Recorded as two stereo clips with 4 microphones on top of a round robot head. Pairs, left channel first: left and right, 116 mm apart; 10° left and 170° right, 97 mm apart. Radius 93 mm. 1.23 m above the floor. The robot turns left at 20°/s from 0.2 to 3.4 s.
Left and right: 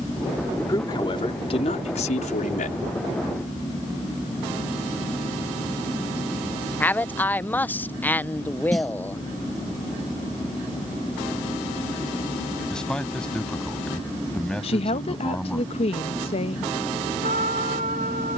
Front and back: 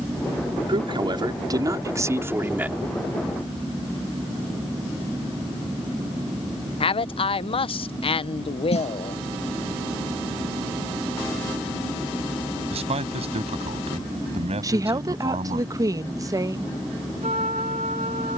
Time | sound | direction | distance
0.7 | a man speaking | 155° left | ?
6.8 | a man speaking | 15° left | ?
8.7 | a snare drum | straight ahead | ?
12.7 | a man speaking | 175° left | ?
14.6 | a woman speaking | 135° left | ?
17.2 | a trumpet | 125° right | ?